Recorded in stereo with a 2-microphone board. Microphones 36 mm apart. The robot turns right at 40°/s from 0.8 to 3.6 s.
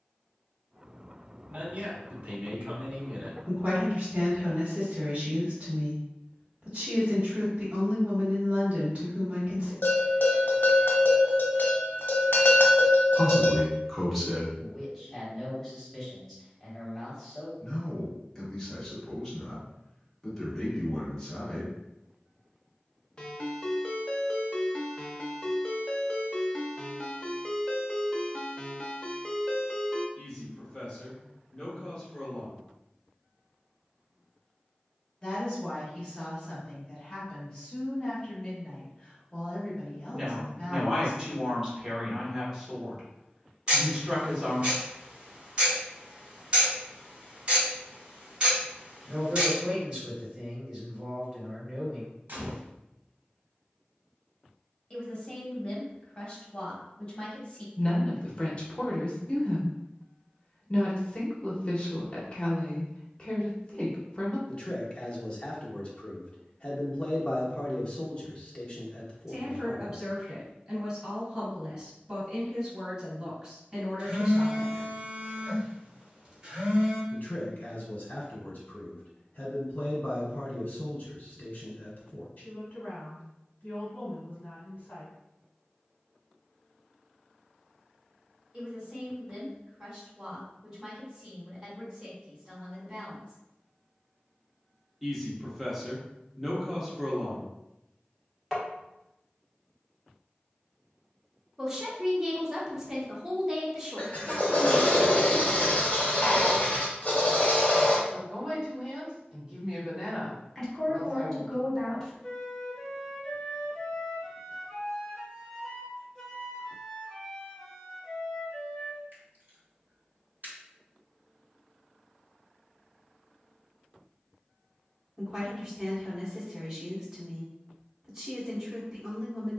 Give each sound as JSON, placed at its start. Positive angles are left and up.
{"t": 1.5, "sound": "a man speaking", "azimuth_deg": -120, "distance_m": 1.1}
{"t": 3.5, "sound": "a woman speaking", "side_deg": -40, "distance_m": 1.3}
{"t": 9.8, "sound": "a bell", "side_deg": 70, "distance_m": 0.6}
{"t": 13.2, "sound": "a man speaking", "side_deg": 0, "distance_m": 0.9}
{"t": 14.6, "sound": "a man speaking", "side_deg": 5, "distance_m": 1.5}
{"t": 17.6, "sound": "a man speaking", "side_deg": 5, "distance_m": 0.8}
{"t": 23.2, "sound": "a ringtone", "side_deg": 25, "distance_m": 0.6}
{"t": 30.2, "sound": "a man speaking", "side_deg": 20, "distance_m": 1.3}
{"t": 35.2, "sound": "a woman speaking", "side_deg": 15, "distance_m": 1.3}
{"t": 40.1, "sound": "a woman speaking", "side_deg": -15, "distance_m": 1.2}
{"t": 43.7, "sound": "ticking", "side_deg": -30, "distance_m": 1.8}
{"t": 49.1, "sound": "a man speaking", "side_deg": -25, "distance_m": 1.3}
{"t": 52.3, "sound": "a gunshot", "side_deg": -70, "distance_m": 1.1}
{"t": 54.9, "sound": "a woman speaking", "side_deg": 25, "distance_m": 1.0}
{"t": 57.8, "sound": "a woman speaking", "side_deg": 30, "distance_m": 0.8}
{"t": 64.5, "sound": "a man speaking", "side_deg": 30, "distance_m": 0.7}
{"t": 69.3, "sound": "a woman speaking", "side_deg": -20, "distance_m": 1.8}
{"t": 74.0, "sound": "a phone buzzing", "side_deg": -30, "distance_m": 1.6}
{"t": 77.1, "sound": "a man speaking", "side_deg": 50, "distance_m": 1.4}
{"t": 82.4, "sound": "a woman speaking", "side_deg": 40, "distance_m": 1.4}
{"t": 88.5, "sound": "a woman speaking", "side_deg": -15, "distance_m": 1.7}
{"t": 95.0, "sound": "a man speaking", "side_deg": 0, "distance_m": 0.7}
{"t": 98.5, "sound": "tapping", "side_deg": -5, "distance_m": 1.0}
{"t": 101.6, "sound": "a woman speaking", "side_deg": -15, "distance_m": 0.9}
{"t": 104.0, "sound": "a drill", "side_deg": 40, "distance_m": 1.0}
{"t": 108.1, "sound": "a woman speaking", "side_deg": -30, "distance_m": 1.9}
{"t": 110.5, "sound": "a woman speaking", "side_deg": 15, "distance_m": 1.2}
{"t": 112.2, "sound": "a flute", "side_deg": 10, "distance_m": 1.0}
{"t": 119.1, "sound": "a camera shutter", "side_deg": -65, "distance_m": 1.2}
{"t": 125.2, "sound": "a woman speaking", "side_deg": -20, "distance_m": 1.4}